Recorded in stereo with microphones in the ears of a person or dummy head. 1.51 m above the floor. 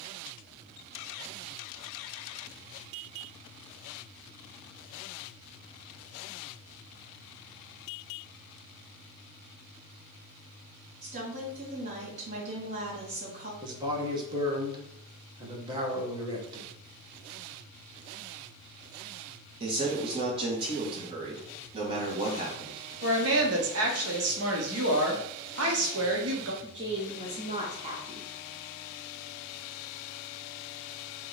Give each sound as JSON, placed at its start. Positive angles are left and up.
{"t": 11.0, "sound": "a woman speaking", "side_deg": -40, "distance_m": 2.0}
{"t": 13.6, "sound": "a man speaking", "side_deg": -25, "distance_m": 1.1}
{"t": 19.6, "sound": "a man speaking", "side_deg": -30, "distance_m": 1.5}
{"t": 23.0, "sound": "a woman speaking", "side_deg": -75, "distance_m": 0.9}
{"t": 26.6, "sound": "a woman speaking", "side_deg": -35, "distance_m": 0.6}